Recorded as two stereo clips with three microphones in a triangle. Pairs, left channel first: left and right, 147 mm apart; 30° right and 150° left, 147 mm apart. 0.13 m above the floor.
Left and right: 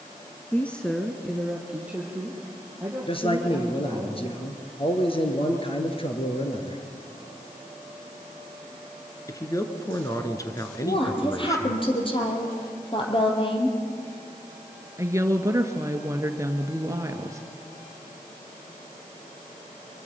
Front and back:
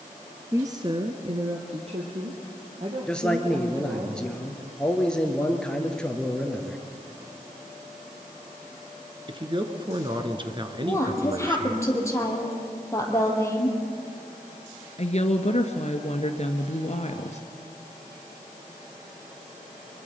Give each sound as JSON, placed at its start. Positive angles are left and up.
{"t": 0.5, "sound": "a woman speaking", "azimuth_deg": 135, "distance_m": 1.1}
{"t": 3.1, "sound": "a man speaking", "azimuth_deg": 50, "distance_m": 2.5}
{"t": 9.3, "sound": "a man speaking", "azimuth_deg": 135, "distance_m": 1.8}
{"t": 10.8, "sound": "a woman speaking", "azimuth_deg": 40, "distance_m": 4.0}
{"t": 15.0, "sound": "a woman speaking", "azimuth_deg": -30, "distance_m": 1.7}